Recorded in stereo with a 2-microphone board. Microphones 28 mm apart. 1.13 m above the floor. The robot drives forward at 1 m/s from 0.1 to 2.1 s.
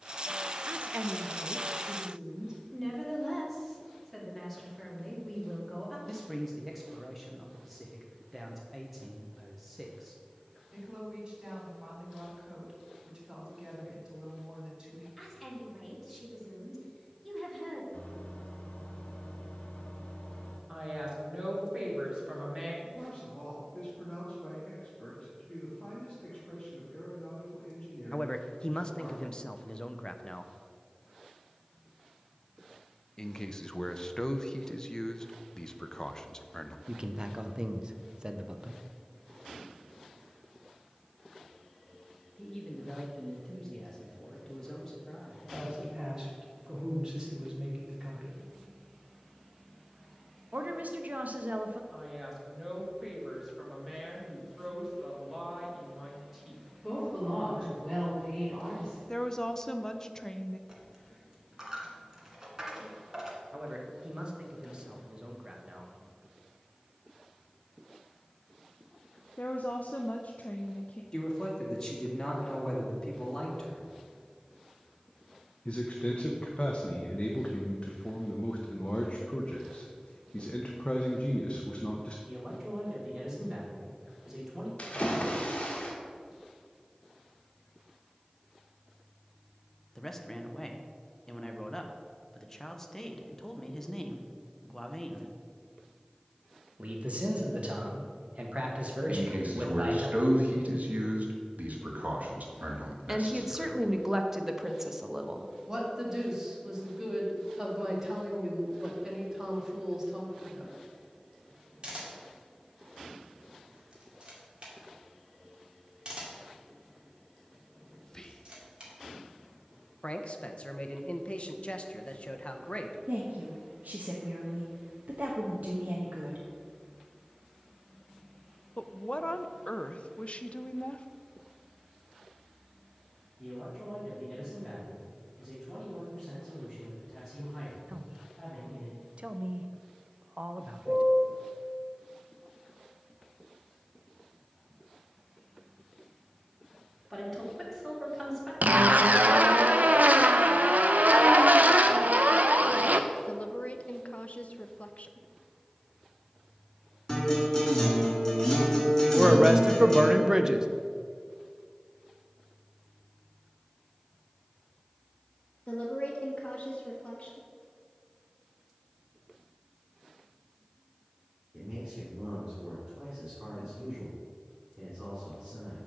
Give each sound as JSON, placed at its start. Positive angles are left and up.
{"t": 0.7, "sound": "a woman speaking", "side_deg": -65, "distance_m": 0.6}
{"t": 2.7, "sound": "a woman speaking", "side_deg": 0, "distance_m": 2.0}
{"t": 6.1, "sound": "a man speaking", "side_deg": -5, "distance_m": 0.8}
{"t": 10.7, "sound": "a woman speaking", "side_deg": -35, "distance_m": 3.0}
{"t": 15.2, "sound": "a woman speaking", "side_deg": 0, "distance_m": 2.5}
{"t": 17.9, "sound": "a microwave", "side_deg": 60, "distance_m": 1.2}
{"t": 20.7, "sound": "a woman speaking", "side_deg": -25, "distance_m": 3.0}
{"t": 22.8, "sound": "a man speaking", "side_deg": 15, "distance_m": 2.5}
{"t": 28.1, "sound": "a man speaking", "side_deg": 30, "distance_m": 0.5}
{"t": 33.2, "sound": "a man speaking", "side_deg": 25, "distance_m": 0.6}
{"t": 36.9, "sound": "a man speaking", "side_deg": -30, "distance_m": 0.6}
{"t": 42.4, "sound": "a man speaking", "side_deg": 15, "distance_m": 1.5}
{"t": 45.5, "sound": "a man speaking", "side_deg": -20, "distance_m": 2.5}
{"t": 50.5, "sound": "a woman speaking", "side_deg": -70, "distance_m": 1.0}
{"t": 51.9, "sound": "a woman speaking", "side_deg": -5, "distance_m": 2.0}
{"t": 56.8, "sound": "a woman speaking", "side_deg": 0, "distance_m": 2.5}
{"t": 59.1, "sound": "a woman speaking", "side_deg": 20, "distance_m": 0.6}
{"t": 60.7, "sound": "a dropped coin", "side_deg": -15, "distance_m": 1.6}
{"t": 63.5, "sound": "a man speaking", "side_deg": -35, "distance_m": 1.4}
{"t": 69.4, "sound": "a woman speaking", "side_deg": 60, "distance_m": 0.5}
{"t": 71.1, "sound": "a man speaking", "side_deg": 20, "distance_m": 2.0}
{"t": 75.7, "sound": "a man speaking", "side_deg": 35, "distance_m": 0.8}
{"t": 82.2, "sound": "a man speaking", "side_deg": -15, "distance_m": 3.5}
{"t": 84.8, "sound": "a splash", "side_deg": 45, "distance_m": 1.6}
{"t": 90.0, "sound": "a man speaking", "side_deg": 10, "distance_m": 0.9}
{"t": 96.8, "sound": "a man speaking", "side_deg": -45, "distance_m": 1.6}
{"t": 99.1, "sound": "a man speaking", "side_deg": -70, "distance_m": 1.6}
{"t": 103.1, "sound": "a woman speaking", "side_deg": -10, "distance_m": 0.9}
{"t": 105.7, "sound": "a woman speaking", "side_deg": -20, "distance_m": 2.0}
{"t": 111.8, "sound": "a camera shutter", "side_deg": -30, "distance_m": 2.0}
{"t": 118.1, "sound": "whispering", "side_deg": 25, "distance_m": 0.5}
{"t": 120.0, "sound": "a man speaking", "side_deg": 40, "distance_m": 0.8}
{"t": 123.1, "sound": "a woman speaking", "side_deg": -70, "distance_m": 1.1}
{"t": 128.8, "sound": "a woman speaking", "side_deg": 50, "distance_m": 0.5}
{"t": 133.4, "sound": "a man speaking", "side_deg": -10, "distance_m": 3.0}
{"t": 137.9, "sound": "a man speaking", "side_deg": -45, "distance_m": 0.6}
{"t": 140.8, "sound": "a piano", "side_deg": 5, "distance_m": 3.5}
{"t": 147.1, "sound": "a woman speaking", "side_deg": -5, "distance_m": 3.0}
{"t": 148.6, "sound": "a zipper", "side_deg": -70, "distance_m": 0.5}
{"t": 153.3, "sound": "a woman speaking", "side_deg": 50, "distance_m": 0.6}
{"t": 157.1, "sound": "a guitar", "side_deg": 20, "distance_m": 3.0}
{"t": 159.1, "sound": "a man speaking", "side_deg": -25, "distance_m": 0.5}
{"t": 165.7, "sound": "a woman speaking", "side_deg": 35, "distance_m": 1.3}
{"t": 171.5, "sound": "a man speaking", "side_deg": -35, "distance_m": 3.5}